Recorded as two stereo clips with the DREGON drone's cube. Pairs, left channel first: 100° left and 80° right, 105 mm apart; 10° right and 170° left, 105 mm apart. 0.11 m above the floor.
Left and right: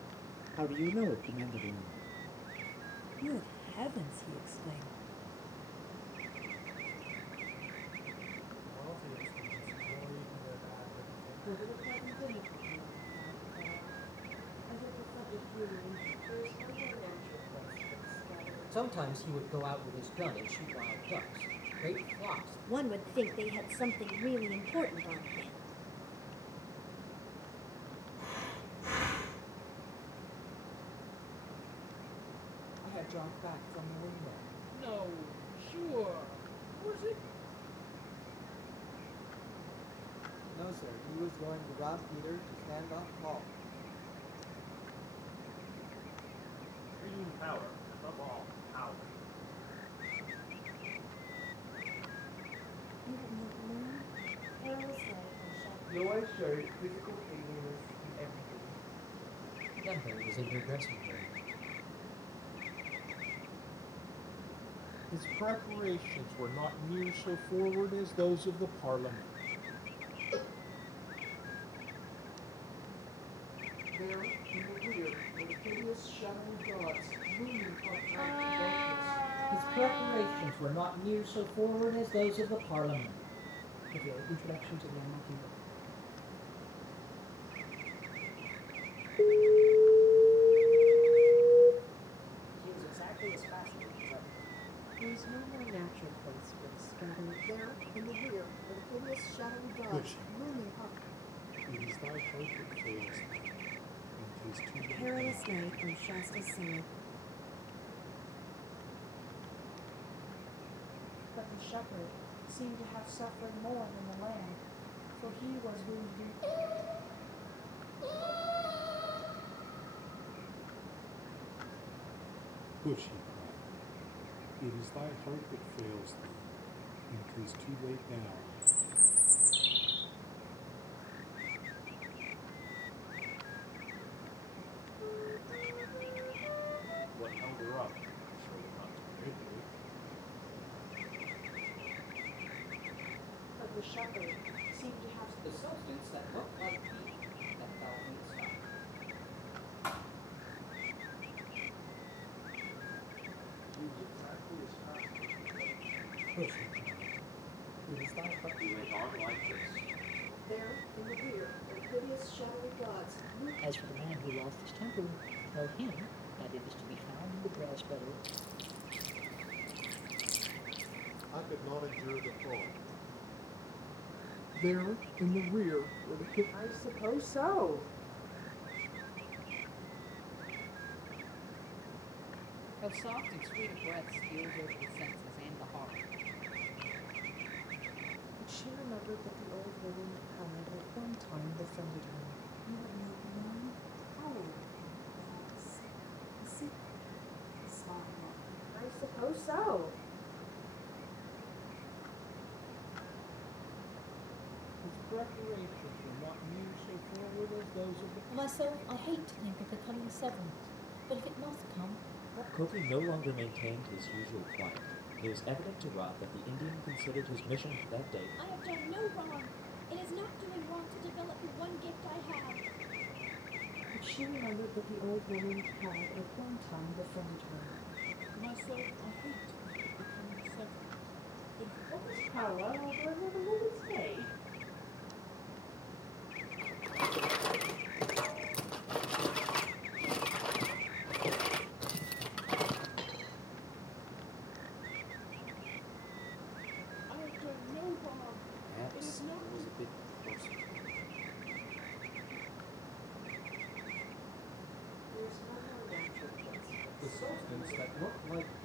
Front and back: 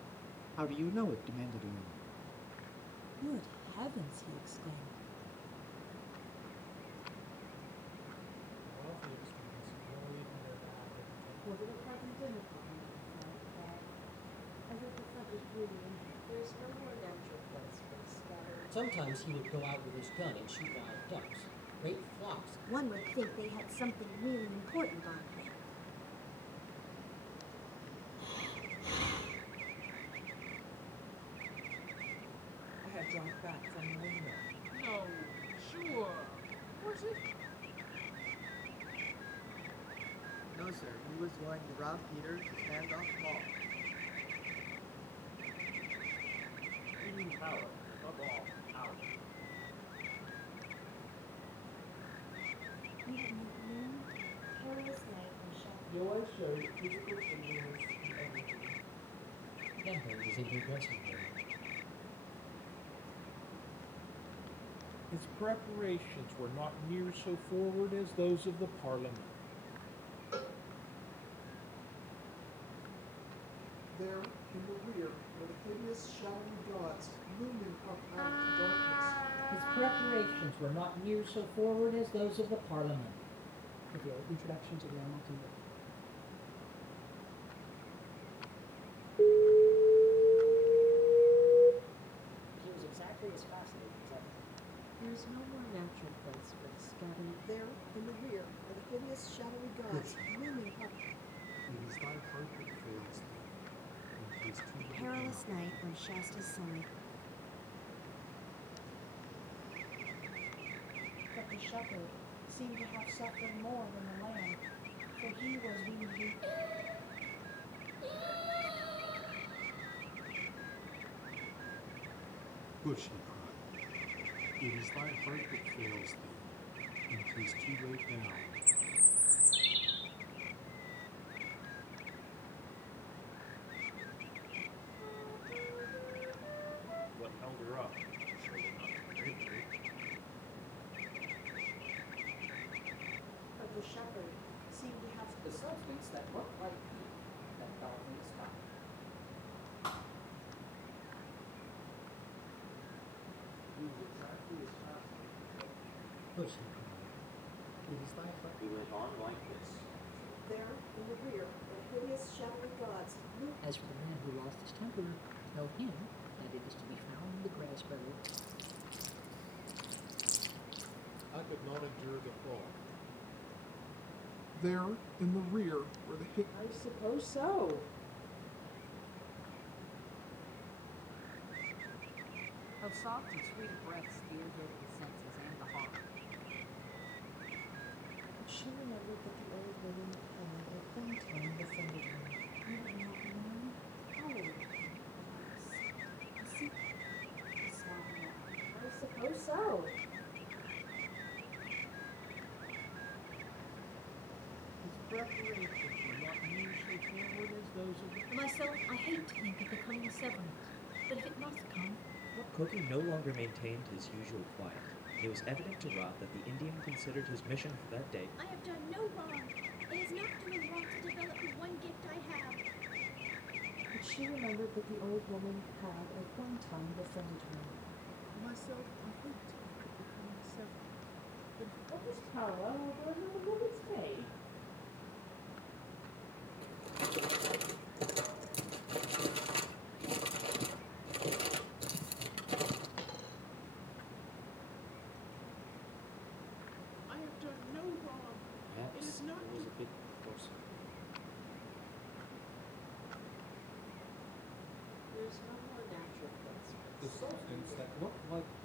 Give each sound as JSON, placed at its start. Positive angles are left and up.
{"t": 0.6, "sound": "a man speaking", "azimuth_deg": -100, "distance_m": 1.2}
{"t": 3.2, "sound": "a woman speaking", "azimuth_deg": 155, "distance_m": 1.4}
{"t": 8.6, "sound": "a man speaking", "azimuth_deg": 165, "distance_m": 3.0}
{"t": 11.4, "sound": "a woman speaking", "azimuth_deg": 90, "distance_m": 5.5}
{"t": 16.3, "sound": "a woman speaking", "azimuth_deg": 90, "distance_m": 8.0}
{"t": 18.7, "sound": "a man speaking", "azimuth_deg": 20, "distance_m": 4.0}
{"t": 22.7, "sound": "a woman speaking", "azimuth_deg": 10, "distance_m": 1.6}
{"t": 28.2, "sound": "breathing", "azimuth_deg": 35, "distance_m": 3.0}
{"t": 32.8, "sound": "a woman speaking", "azimuth_deg": 100, "distance_m": 3.0}
{"t": 34.7, "sound": "a woman speaking", "azimuth_deg": -100, "distance_m": 1.3}
{"t": 40.5, "sound": "a man speaking", "azimuth_deg": 75, "distance_m": 1.6}
{"t": 47.0, "sound": "a man speaking", "azimuth_deg": 50, "distance_m": 4.0}
{"t": 53.1, "sound": "a woman speaking", "azimuth_deg": 10, "distance_m": 4.5}
{"t": 54.4, "sound": "a woman speaking", "azimuth_deg": 155, "distance_m": 3.5}
{"t": 55.9, "sound": "a woman speaking", "azimuth_deg": 15, "distance_m": 3.5}
{"t": 59.8, "sound": "a man speaking", "azimuth_deg": 10, "distance_m": 3.0}
{"t": 65.1, "sound": "a man speaking", "azimuth_deg": 55, "distance_m": 2.5}
{"t": 70.3, "sound": "a cowbell", "azimuth_deg": 125, "distance_m": 1.7}
{"t": 73.9, "sound": "a woman speaking", "azimuth_deg": 110, "distance_m": 6.0}
{"t": 78.2, "sound": "a trumpet", "azimuth_deg": -45, "distance_m": 1.5}
{"t": 79.5, "sound": "a man speaking", "azimuth_deg": 100, "distance_m": 3.5}
{"t": 83.9, "sound": "a man speaking", "azimuth_deg": 120, "distance_m": 4.5}
{"t": 89.2, "sound": "an alarm", "azimuth_deg": 55, "distance_m": 7.0}
{"t": 92.6, "sound": "a man speaking", "azimuth_deg": 135, "distance_m": 4.0}
{"t": 95.0, "sound": "a woman speaking", "azimuth_deg": -170, "distance_m": 2.0}
{"t": 97.5, "sound": "a woman speaking", "azimuth_deg": 45, "distance_m": 2.5}
{"t": 99.9, "sound": "a man speaking", "azimuth_deg": -170, "distance_m": 1.9}
{"t": 104.8, "sound": "a woman speaking", "azimuth_deg": 90, "distance_m": 1.1}
{"t": 111.4, "sound": "a woman speaking", "azimuth_deg": 65, "distance_m": 5.0}
{"t": 116.4, "sound": "singing", "azimuth_deg": 150, "distance_m": 0.8}
{"t": 122.8, "sound": "a man speaking", "azimuth_deg": -105, "distance_m": 1.8}
{"t": 128.6, "sound": "a bird", "azimuth_deg": -130, "distance_m": 2.0}
{"t": 135.0, "sound": "a flute", "azimuth_deg": 55, "distance_m": 1.7}
{"t": 137.2, "sound": "a man speaking", "azimuth_deg": 75, "distance_m": 2.5}
{"t": 143.6, "sound": "a woman speaking", "azimuth_deg": 85, "distance_m": 8.0}
{"t": 145.4, "sound": "a man speaking", "azimuth_deg": 115, "distance_m": 9.0}
{"t": 149.8, "sound": "a thud", "azimuth_deg": 35, "distance_m": 6.0}
{"t": 153.7, "sound": "a man speaking", "azimuth_deg": 105, "distance_m": 5.5}
{"t": 156.4, "sound": "a man speaking", "azimuth_deg": -20, "distance_m": 1.8}
{"t": 158.6, "sound": "a man speaking", "azimuth_deg": 45, "distance_m": 8.0}
{"t": 160.5, "sound": "a woman speaking", "azimuth_deg": 100, "distance_m": 8.0}
{"t": 163.6, "sound": "a man speaking", "azimuth_deg": -175, "distance_m": 2.0}
{"t": 168.2, "sound": "chewing", "azimuth_deg": 125, "distance_m": 1.5}
{"t": 171.3, "sound": "a man speaking", "azimuth_deg": 150, "distance_m": 3.5}
{"t": 174.6, "sound": "a woman speaking", "azimuth_deg": -125, "distance_m": 1.2}
{"t": 176.5, "sound": "a woman speaking", "azimuth_deg": 25, "distance_m": 3.0}
{"t": 182.8, "sound": "a woman speaking", "azimuth_deg": -170, "distance_m": 1.9}
{"t": 188.4, "sound": "a woman speaking", "azimuth_deg": 10, "distance_m": 2.5}
{"t": 192.7, "sound": "a woman speaking", "azimuth_deg": 120, "distance_m": 5.0}
{"t": 198.7, "sound": "a woman speaking", "azimuth_deg": 60, "distance_m": 6.0}
{"t": 204.8, "sound": "a man speaking", "azimuth_deg": 85, "distance_m": 1.6}
{"t": 208.3, "sound": "a woman speaking", "azimuth_deg": -110, "distance_m": 2.0}
{"t": 212.5, "sound": "a man speaking", "azimuth_deg": 75, "distance_m": 2.5}
{"t": 218.4, "sound": "a woman speaking", "azimuth_deg": 75, "distance_m": 2.0}
{"t": 223.9, "sound": "a woman speaking", "azimuth_deg": 90, "distance_m": 5.5}
{"t": 228.3, "sound": "a woman speaking", "azimuth_deg": 115, "distance_m": 1.7}
{"t": 231.9, "sound": "a woman speaking", "azimuth_deg": 50, "distance_m": 4.0}
{"t": 236.6, "sound": "a drawer", "azimuth_deg": 180, "distance_m": 1.3}
{"t": 243.0, "sound": "a dropped coin", "azimuth_deg": 60, "distance_m": 2.5}
{"t": 247.1, "sound": "a woman speaking", "azimuth_deg": 80, "distance_m": 2.0}
{"t": 248.6, "sound": "a man speaking", "azimuth_deg": 145, "distance_m": 3.0}
{"t": 255.1, "sound": "a woman speaking", "azimuth_deg": 90, "distance_m": 6.0}
{"t": 257.0, "sound": "a man speaking", "azimuth_deg": 60, "distance_m": 3.5}